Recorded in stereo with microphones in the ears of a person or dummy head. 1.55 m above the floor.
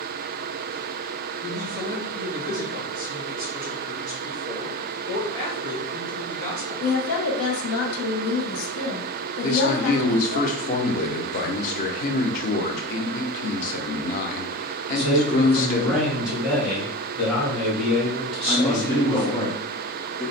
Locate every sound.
1.4 s a man speaking: 45° right (ahead or behind), 1.6 m
6.8 s a woman speaking: 80° left, 1.4 m
9.4 s a man speaking: 45° left (ahead or behind), 0.7 m
14.9 s a man speaking: 5° right (ahead or behind), 1.7 m
18.5 s a man speaking: 15° left (ahead or behind), 0.8 m